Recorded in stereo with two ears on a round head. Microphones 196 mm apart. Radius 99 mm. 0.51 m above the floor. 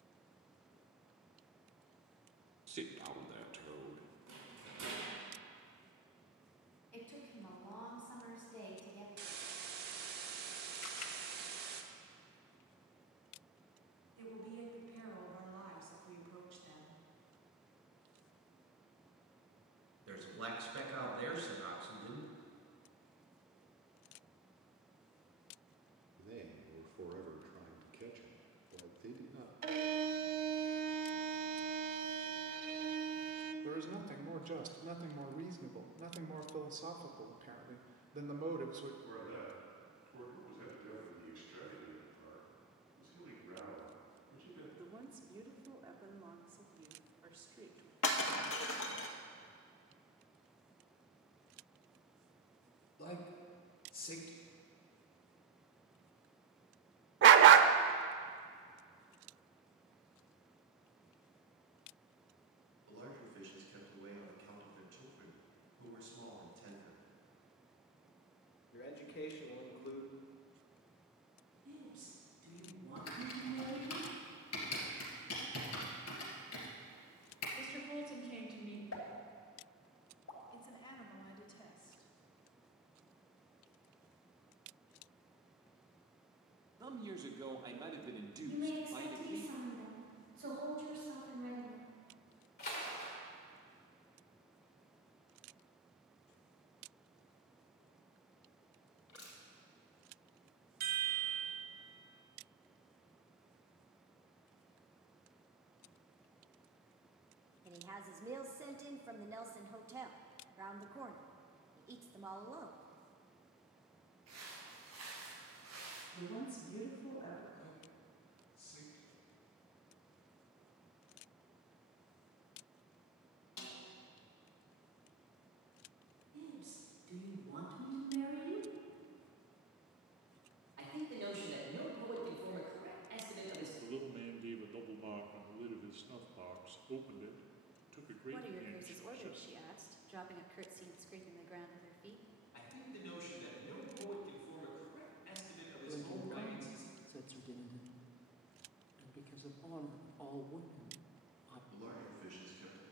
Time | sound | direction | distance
2.7 | a man speaking | 30° right (ahead or behind) | 0.9 m
4.3 | a rattle | 55° right (ahead or behind) | 4.5 m
6.9 | a woman speaking | 10° left (ahead or behind) | 3.5 m
9.2 | a hiss | 45° right (ahead or behind) | 1.0 m
10.8 | a camera shutter | 65° left (ahead or behind) | 1.3 m
14.2 | a woman speaking | 60° right (ahead or behind) | 4 m
20.1 | a man speaking | 65° right (ahead or behind) | 3 m
26.2 | a man speaking | 45° right (ahead or behind) | 1.1 m
29.6 | a violin | 40° right (ahead or behind) | 0.6 m
33.6 | a man speaking | 35° right (ahead or behind) | 1.0 m
39.0 | a man speaking | 40° right (ahead or behind) | 4.5 m
44.8 | a woman speaking | 15° right (ahead or behind) | 1.0 m
48.0 | breaking glass | 65° left (ahead or behind) | 1.3 m
53.0 | a man speaking | 40° left (ahead or behind) | 1.8 m
57.2 | a dog barking | 55° right (ahead or behind) | 0.6 m
62.9 | a man speaking | 55° right (ahead or behind) | 3.5 m
68.7 | a man speaking | 45° left (ahead or behind) | 1.2 m
71.7 | a woman speaking | 35° right (ahead or behind) | 5 m
73.0 | typing on a keyboard | 70° left (ahead or behind) | 2.5 m
77.6 | a woman speaking | 5° right (ahead or behind) | 2.5 m
78.9 | a pop | 65° left (ahead or behind) | 2.5 m
80.5 | a woman speaking | 20° left (ahead or behind) | 1.2 m
86.8 | a man speaking | 15° right (ahead or behind) | 0.9 m
88.5 | a woman speaking | 40° right (ahead or behind) | 3 m
92.6 | a splash | 40° left (ahead or behind) | 2 m
99.1 | crushing | 55° left (ahead or behind) | 4.5 m
100.8 | a chime | 45° right (ahead or behind) | 1.2 m
107.7 | a woman speaking | 10° right (ahead or behind) | 0.7 m
114.3 | footsteps | 70° right (ahead or behind) | 5 m
116.1 | a woman speaking | 20° left (ahead or behind) | 3 m
117.5 | a man speaking | 45° left (ahead or behind) | 4 m
123.6 | a snare drum | 80° left | 2.5 m
126.3 | a woman speaking | 50° right (ahead or behind) | 1.8 m
130.8 | a man speaking | 45° right (ahead or behind) | 1.9 m
133.8 | a man speaking | 25° right (ahead or behind) | 0.8 m
138.3 | a woman speaking | 5° right (ahead or behind) | 1.0 m
142.5 | a man speaking | 40° left (ahead or behind) | 4 m
145.9 | a woman speaking | 10° left (ahead or behind) | 1.0 m
151.7 | a man speaking | 35° right (ahead or behind) | 4.5 m